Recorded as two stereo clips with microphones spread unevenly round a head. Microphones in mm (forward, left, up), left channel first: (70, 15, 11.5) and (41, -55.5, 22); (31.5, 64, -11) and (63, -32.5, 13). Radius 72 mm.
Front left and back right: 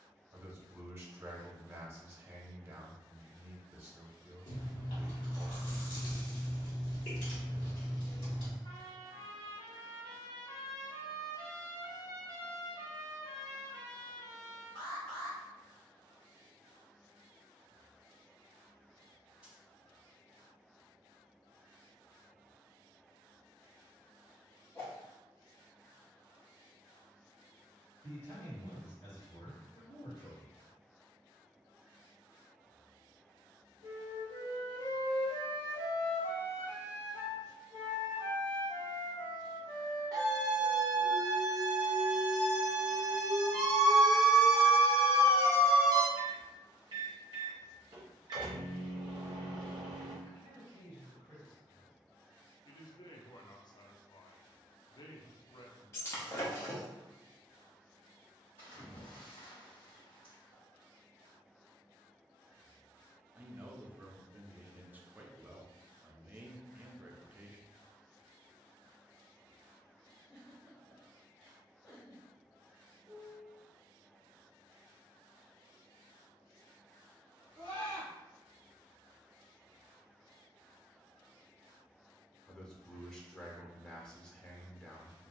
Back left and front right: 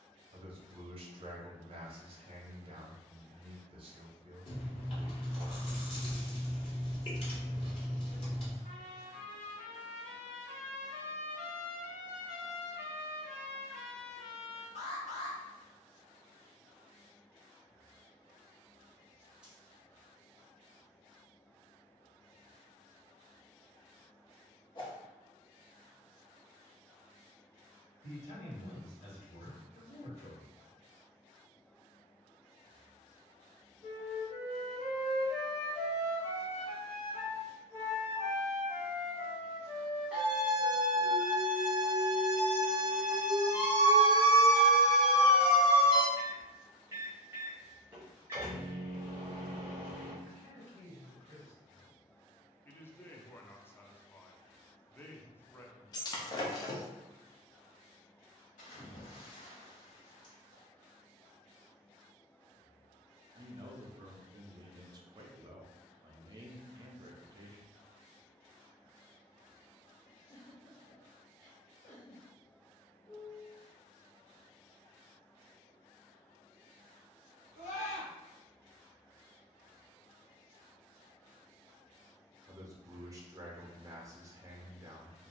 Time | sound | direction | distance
0.3 | a man speaking | 65° right | 0.8 m
4.5 | chewing | 75° left | 1.6 m
8.6 | a trumpet | 125° left | 1.1 m
14.8 | an alarm | 135° left | 1.0 m
19.4 | a dropped coin | 110° right | 0.8 m
24.8 | a whoosh | 115° left | 0.9 m
28.0 | a man speaking | 120° left | 1.6 m
33.8 | a flute | 120° left | 1.8 m
40.1 | a scream | 140° right | 0.5 m
46.2 | a microwave | 135° right | 0.6 m
50.2 | a man speaking | 45° left | 1.5 m
52.6 | a man speaking | 35° left | 0.6 m
55.9 | breaking glass | 90° left | 0.5 m
58.6 | a splash | 115° left | 1.8 m
63.4 | a man speaking | 60° right | 0.5 m
70.1 | a giggle | 140° left | 1.0 m
73.1 | a piano | 175° left | 0.6 m
77.6 | a scream | 120° left | 1.1 m
82.5 | a man speaking | 5° right | 0.6 m